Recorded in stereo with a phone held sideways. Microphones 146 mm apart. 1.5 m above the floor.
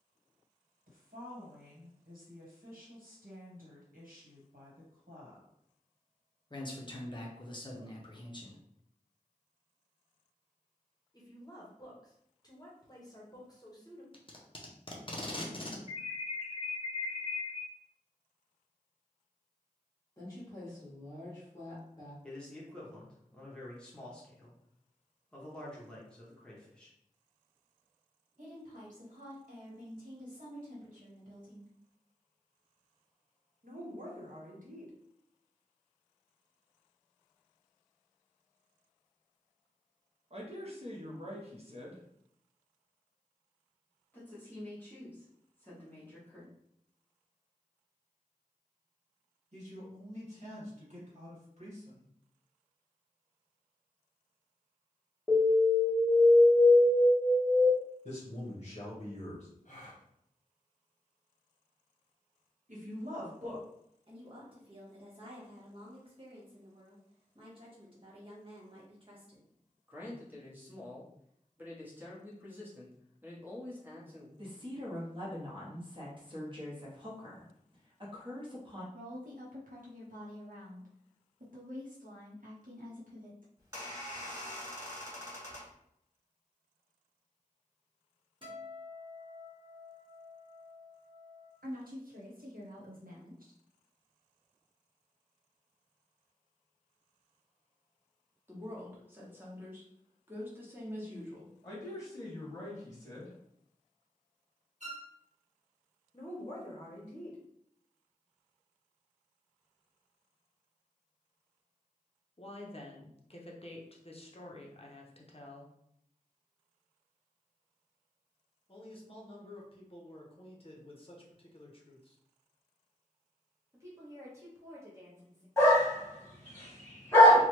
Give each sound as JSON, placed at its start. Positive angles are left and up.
{"t": 0.9, "sound": "a woman speaking", "side_deg": -80, "distance_m": 1.0}
{"t": 6.5, "sound": "a man speaking", "side_deg": 35, "distance_m": 0.6}
{"t": 11.1, "sound": "a woman speaking", "side_deg": 25, "distance_m": 0.8}
{"t": 14.1, "sound": "tape being pulled", "side_deg": 40, "distance_m": 0.5}
{"t": 15.9, "sound": "an alarm", "side_deg": 45, "distance_m": 1.1}
{"t": 20.2, "sound": "a woman speaking", "side_deg": 25, "distance_m": 0.9}
{"t": 22.2, "sound": "a man speaking", "side_deg": 5, "distance_m": 0.7}
{"t": 28.4, "sound": "a woman speaking", "side_deg": -55, "distance_m": 1.2}
{"t": 33.6, "sound": "a woman speaking", "side_deg": -70, "distance_m": 0.9}
{"t": 40.3, "sound": "a man speaking", "side_deg": -45, "distance_m": 0.8}
{"t": 44.1, "sound": "a woman speaking", "side_deg": 15, "distance_m": 0.9}
{"t": 49.5, "sound": "a man speaking", "side_deg": -55, "distance_m": 1.4}
{"t": 55.3, "sound": "an alarm", "side_deg": 0, "distance_m": 1.0}
{"t": 58.0, "sound": "a man speaking", "side_deg": 50, "distance_m": 0.8}
{"t": 59.6, "sound": "a gasp", "side_deg": 55, "distance_m": 0.8}
{"t": 62.7, "sound": "a woman speaking", "side_deg": -60, "distance_m": 1.1}
{"t": 64.1, "sound": "a woman speaking", "side_deg": -40, "distance_m": 1.2}
{"t": 69.9, "sound": "a man speaking", "side_deg": -15, "distance_m": 0.9}
{"t": 74.4, "sound": "a woman speaking", "side_deg": -35, "distance_m": 0.9}
{"t": 78.9, "sound": "a woman speaking", "side_deg": -70, "distance_m": 0.7}
{"t": 83.6, "sound": "a squeak", "side_deg": -20, "distance_m": 1.9}
{"t": 88.4, "sound": "a guitar", "side_deg": -40, "distance_m": 1.2}
{"t": 91.6, "sound": "a woman speaking", "side_deg": -90, "distance_m": 0.9}
{"t": 98.5, "sound": "a woman speaking", "side_deg": -15, "distance_m": 1.0}
{"t": 101.6, "sound": "a man speaking", "side_deg": 25, "distance_m": 1.4}
{"t": 104.8, "sound": "a violin", "side_deg": -55, "distance_m": 0.9}
{"t": 106.1, "sound": "a woman speaking", "side_deg": 30, "distance_m": 0.7}
{"t": 112.4, "sound": "a woman speaking", "side_deg": 45, "distance_m": 0.6}
{"t": 118.7, "sound": "a man speaking", "side_deg": 40, "distance_m": 0.7}
{"t": 123.7, "sound": "a woman speaking", "side_deg": -20, "distance_m": 0.7}
{"t": 125.6, "sound": "a dog barking", "side_deg": 15, "distance_m": 1.2}